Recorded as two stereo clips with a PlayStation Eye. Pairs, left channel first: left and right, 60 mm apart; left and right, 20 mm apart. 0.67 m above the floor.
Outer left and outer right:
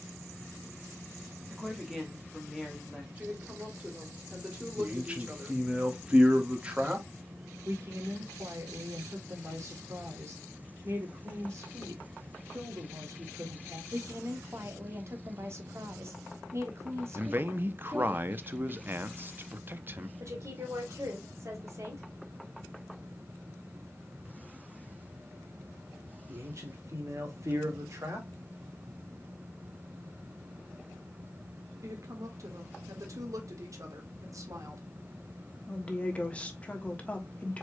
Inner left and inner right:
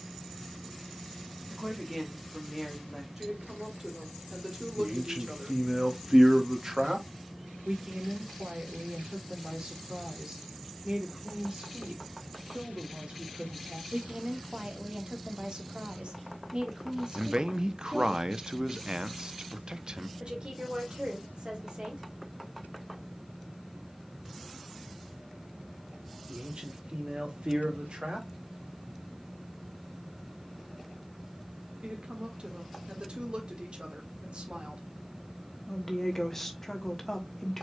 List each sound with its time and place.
1.5 s a woman speaking: 5° right (ahead or behind), 1.3 m
3.2 s a woman speaking: 25° right (ahead or behind), 2 m
4.8 s a man speaking: 20° right (ahead or behind), 1.3 m
7.7 s a woman speaking: 50° right (ahead or behind), 2 m
13.9 s a woman speaking: 50° right (ahead or behind), 1.2 m
17.1 s a man speaking: 35° right (ahead or behind), 0.5 m
20.2 s a woman speaking: 55° right (ahead or behind), 2.5 m
26.3 s a man speaking: 55° right (ahead or behind), 2.0 m
31.8 s a woman speaking: 65° right (ahead or behind), 1.6 m
35.7 s a woman speaking: 20° left (ahead or behind), 1.2 m